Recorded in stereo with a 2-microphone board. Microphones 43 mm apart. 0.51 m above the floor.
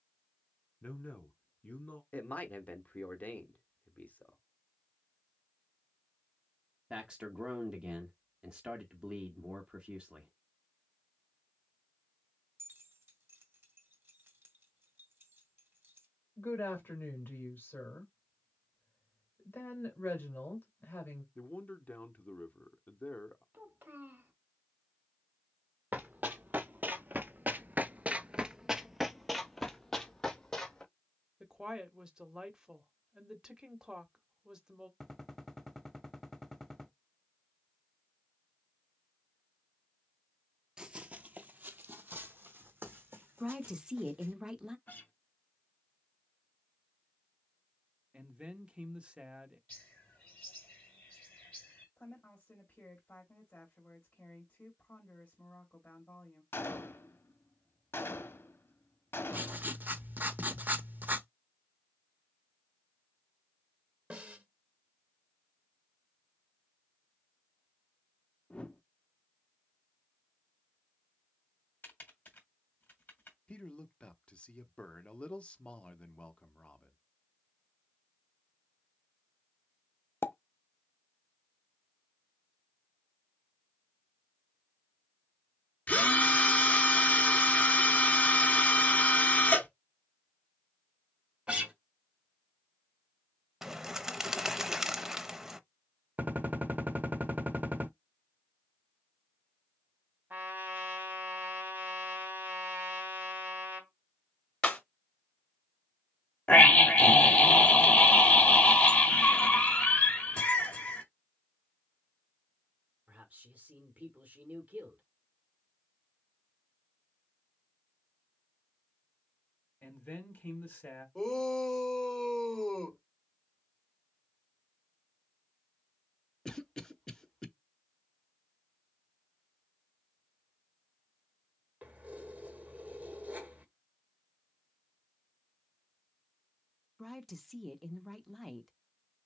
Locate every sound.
0.8 s a man speaking: 35° left (ahead or behind), 1.3 m
2.1 s a man speaking: 35° left (ahead or behind), 1.0 m
6.9 s a man speaking: 20° right (ahead or behind), 1.2 m
12.6 s keys jangling: 65° right (ahead or behind), 1.9 m
16.4 s a woman speaking: 50° left (ahead or behind), 1.8 m
21.4 s a man speaking: 40° left (ahead or behind), 0.8 m
23.5 s a child speaking: 55° right (ahead or behind), 1.9 m
25.9 s running footsteps: 45° right (ahead or behind), 1.2 m; by 30.9 s 15° left (ahead or behind), 1.5 m
31.4 s a woman speaking: 20° right (ahead or behind), 1.1 m
35.0 s a gunshot: centre (ahead or behind), 0.9 m
40.8 s running footsteps: 15° right (ahead or behind), 0.5 m; by 44.3 s 60° right (ahead or behind), 2.5 m
43.4 s a woman speaking: 20° right (ahead or behind), 0.9 m
44.9 s a guitar: 45° left (ahead or behind), 1.2 m
48.1 s a man speaking: 25° right (ahead or behind), 0.8 m
49.7 s a bird: 40° left (ahead or behind), 3 m
52.0 s a woman speaking: 35° left (ahead or behind), 2.5 m
56.5 s a gunshot: 70° left (ahead or behind), 0.6 m
59.3 s writing: 45° right (ahead or behind), 0.7 m
64.1 s a snare drum: 40° right (ahead or behind), 1.2 m
68.5 s a whoosh: 25° left (ahead or behind), 0.8 m
71.8 s typing on a keyboard: 50° left (ahead or behind), 2.0 m
73.5 s a man speaking: 25° left (ahead or behind), 0.7 m
80.2 s a pop: 65° left (ahead or behind), 0.6 m
85.9 s a drill: 35° left (ahead or behind), 1.3 m
91.5 s a guitar: 30° right (ahead or behind), 1.4 m
93.6 s a bird: 10° right (ahead or behind), 0.5 m
96.2 s a gunshot: 45° right (ahead or behind), 0.9 m
100.3 s a trumpet: 50° right (ahead or behind), 2.5 m
104.6 s breaking glass: 30° left (ahead or behind), 1.9 m
106.5 s a scream: 35° left (ahead or behind), 1.7 m
113.1 s a man speaking: 40° right (ahead or behind), 1.3 m
119.8 s a man speaking: 45° left (ahead or behind), 2.5 m
121.2 s a shout: 10° left (ahead or behind), 1.4 m
126.5 s a cough: 15° left (ahead or behind), 0.7 m
131.8 s keys jangling: 40° right (ahead or behind), 1.1 m
137.0 s a woman speaking: centre (ahead or behind), 0.7 m